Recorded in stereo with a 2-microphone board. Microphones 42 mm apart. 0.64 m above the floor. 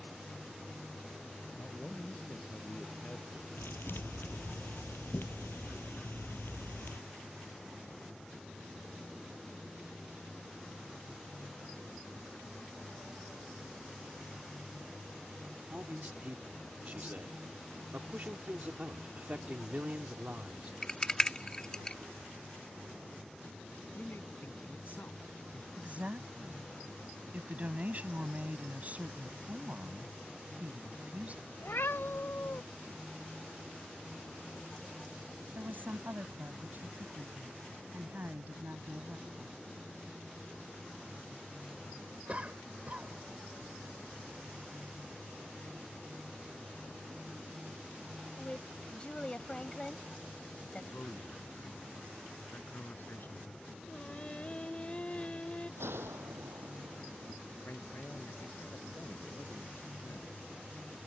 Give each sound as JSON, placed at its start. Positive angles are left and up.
{"t": 1.6, "sound": "a man speaking", "side_deg": 50}
{"t": 3.6, "sound": "a thud", "side_deg": 65}
{"t": 15.7, "sound": "a man speaking", "side_deg": -40}
{"t": 20.8, "sound": "a rattle", "side_deg": 20}
{"t": 23.9, "sound": "a man speaking", "side_deg": 55}
{"t": 25.8, "sound": "a woman speaking", "side_deg": -40}
{"t": 31.6, "sound": "a cat meowing", "side_deg": 70}
{"t": 35.5, "sound": "a woman speaking", "side_deg": -55}
{"t": 42.3, "sound": "a cough", "side_deg": -35}
{"t": 48.4, "sound": "a woman speaking", "side_deg": 25}
{"t": 50.9, "sound": "a man speaking", "side_deg": 55}
{"t": 53.9, "sound": "singing", "side_deg": 30}
{"t": 55.8, "sound": "a gunshot", "side_deg": -90}
{"t": 57.6, "sound": "a man speaking", "side_deg": 70}